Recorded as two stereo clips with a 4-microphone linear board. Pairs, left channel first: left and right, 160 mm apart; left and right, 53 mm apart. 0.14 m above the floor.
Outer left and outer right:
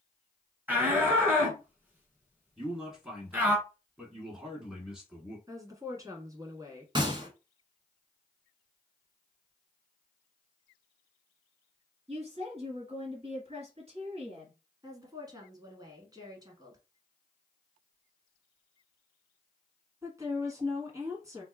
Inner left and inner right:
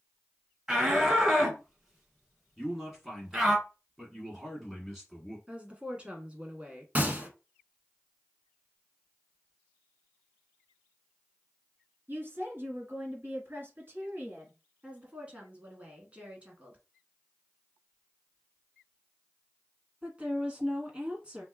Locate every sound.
0.7 s a shout: 10° right (ahead or behind), 1.7 m
2.6 s a man speaking: 5° right (ahead or behind), 1.0 m
5.5 s a woman speaking: 20° right (ahead or behind), 1.1 m
7.0 s a gunshot: 30° right (ahead or behind), 0.7 m
12.1 s a woman speaking: 40° right (ahead or behind), 1.5 m
14.8 s a woman speaking: 25° right (ahead or behind), 1.2 m
20.0 s a woman speaking: 20° right (ahead or behind), 1.2 m